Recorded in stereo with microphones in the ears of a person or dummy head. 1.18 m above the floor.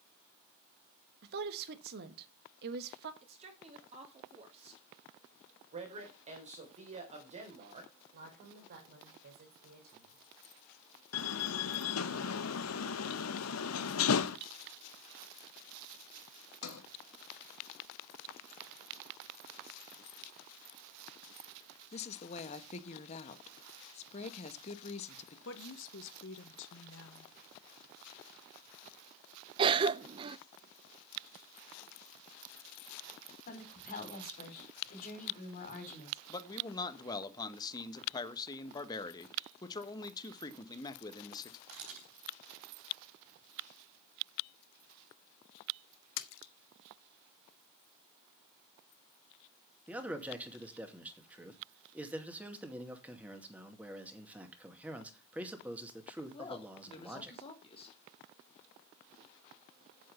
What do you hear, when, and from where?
1.2 s a woman speaking: 55° right (ahead or behind), 1.4 m
3.2 s a woman speaking: 35° right (ahead or behind), 2.5 m
5.7 s a man speaking: 35° right (ahead or behind), 3.5 m
8.1 s a woman speaking: 50° right (ahead or behind), 5 m
11.1 s a door slam: 80° left, 0.8 m
16.6 s a sliding door: 80° left, 1.9 m
21.9 s a woman speaking: 40° left (ahead or behind), 1.1 m
25.4 s a woman speaking: 65° left (ahead or behind), 1.5 m
29.6 s a cough: 25° right (ahead or behind), 0.5 m
33.5 s a woman speaking: 45° left (ahead or behind), 4.5 m
36.3 s a man speaking: 25° left (ahead or behind), 1.3 m
41.7 s a camera shutter: 80° right, 3.5 m
46.2 s a splash: 65° left (ahead or behind), 0.9 m
49.9 s a man speaking: 5° right (ahead or behind), 2 m
56.3 s a woman speaking: 30° left (ahead or behind), 3 m